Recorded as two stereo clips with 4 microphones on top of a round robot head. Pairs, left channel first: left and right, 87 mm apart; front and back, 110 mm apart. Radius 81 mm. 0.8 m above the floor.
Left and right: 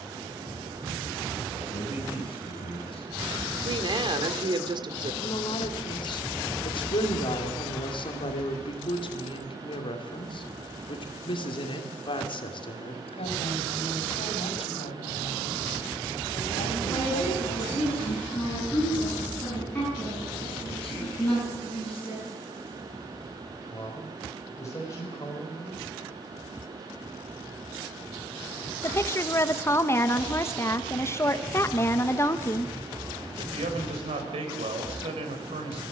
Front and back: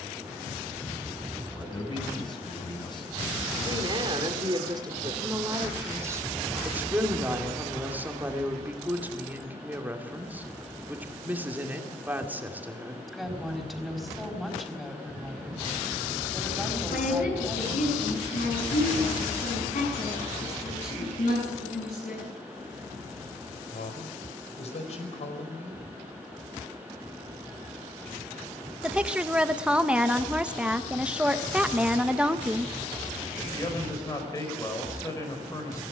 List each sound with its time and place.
1.5 s a man speaking: 50° left, 5.5 m
3.6 s a woman speaking: 120° right, 2 m
5.2 s a woman speaking: 115° left, 2.5 m
6.7 s a woman speaking: 105° left, 2.5 m
13.1 s a woman speaking: 90° left, 4.5 m
16.9 s a woman speaking: 10° left, 7.5 m
23.7 s a man speaking: 25° left, 4 m
28.8 s a woman speaking: 105° left, 1.0 m
33.4 s a man speaking: 70° right, 4.5 m